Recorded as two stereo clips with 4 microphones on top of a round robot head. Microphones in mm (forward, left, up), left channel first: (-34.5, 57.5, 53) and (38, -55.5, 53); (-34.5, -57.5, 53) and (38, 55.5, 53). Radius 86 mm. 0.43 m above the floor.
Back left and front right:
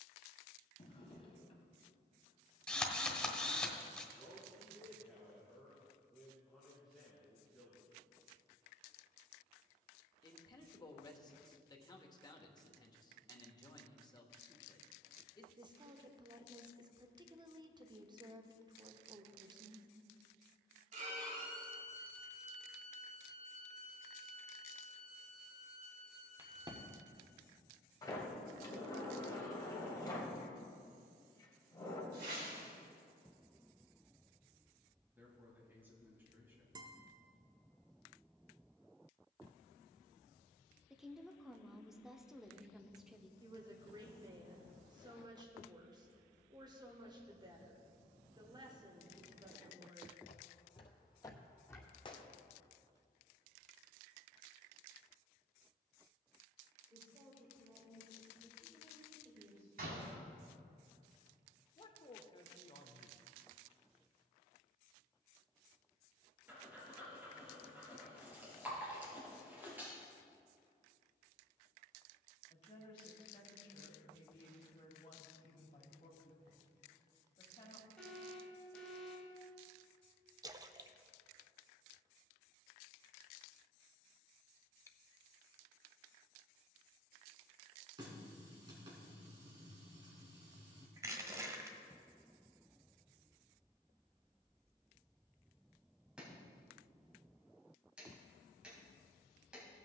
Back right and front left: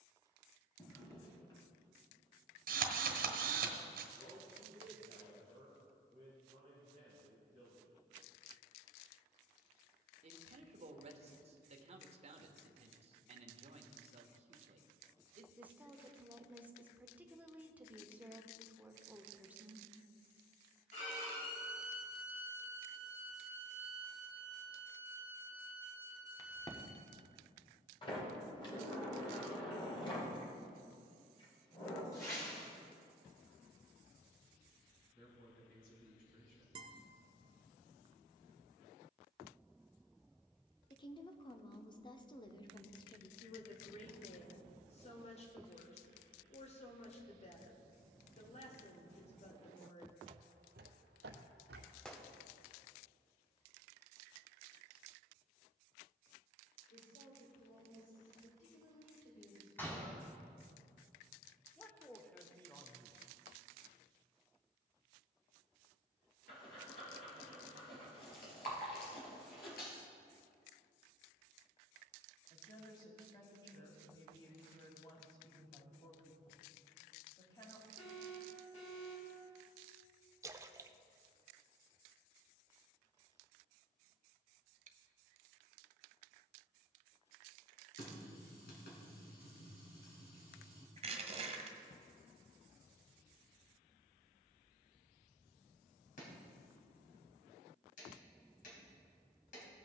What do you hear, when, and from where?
0.8 s a drawer: 175° left, 1.7 m
2.7 s a drill: 40° left, 1.2 m
4.1 s a man speaking: 150° right, 3 m
10.2 s a man speaking: 70° left, 1.2 m
15.6 s a woman speaking: 15° right, 1.1 m
20.9 s a violin: 90° right, 4.5 m
26.4 s a crack: 75° right, 1.4 m
28.0 s a sliding door: 175° right, 2.5 m
32.1 s a whoosh: 55° right, 4 m
35.1 s a man speaking: 135° right, 3.5 m
36.8 s a guitar: 5° left, 1.1 m
40.9 s a woman speaking: 140° right, 1.0 m
43.4 s a woman speaking: 105° right, 1.8 m
50.3 s footsteps: 105° left, 0.5 m; by 52.0 s 50° left, 1.3 m
52.0 s a gunshot: 155° left, 1.2 m
56.9 s a woman speaking: 125° right, 2.5 m
59.8 s a door slam: 45° right, 2 m
61.8 s a man speaking: 160° left, 1.1 m
66.5 s breathing: 135° right, 4 m
72.5 s a woman speaking: 175° left, 3 m
78.0 s an alarm: 155° right, 3.5 m
80.4 s a splash: 5° right, 0.6 m
84.9 s chewing: 55° left, 0.7 m
88.0 s a running tap: 115° right, 3 m
91.0 s crushing: 10° left, 1.3 m
96.2 s chopping: 140° right, 3.5 m